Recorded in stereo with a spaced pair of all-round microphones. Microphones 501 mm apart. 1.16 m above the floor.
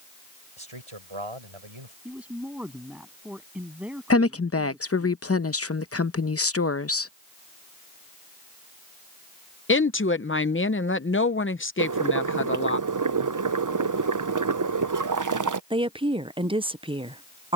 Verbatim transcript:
The streets are broad and of a uniform. It was more than that, for in their pemmican bags were replenished from the company's stores. Into it, my men, and let no one escape from that hut alive. They appear and disappear.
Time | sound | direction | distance
0.6 | a man speaking | 75° right (ahead or behind) | ?
2.0 | a man speaking | 5° right (ahead or behind) | ?
4.1 | a woman speaking | 30° left (ahead or behind) | ?
9.7 | a woman speaking | 25° left (ahead or behind) | ?
11.8 | boiling | 40° right (ahead or behind) | ?
15.7 | a woman speaking | 10° right (ahead or behind) | ?